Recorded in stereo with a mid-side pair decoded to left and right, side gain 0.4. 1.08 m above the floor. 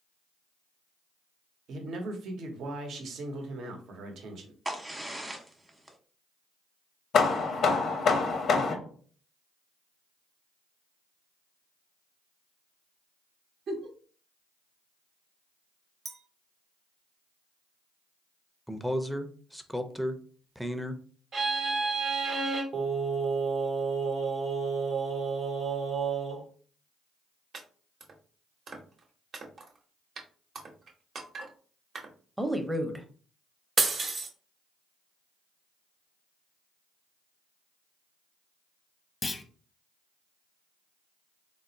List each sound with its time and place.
1.7 s a man speaking: 70° right, 0.8 m
4.7 s a crack: 10° right, 0.8 m
7.1 s hammering: 65° left, 0.6 m
13.7 s a giggle: 60° right, 0.6 m
16.1 s a clink: 25° right, 1.0 m
18.7 s a man speaking: straight ahead, 0.5 m
21.3 s a violin: 55° right, 1.0 m
22.7 s singing: 55° right, 0.9 m
27.5 s chopping: 55° right, 0.9 m
32.4 s a woman speaking: 10° right, 0.7 m
33.8 s breaking glass: 45° right, 0.8 m
39.2 s a clunk: 30° left, 0.6 m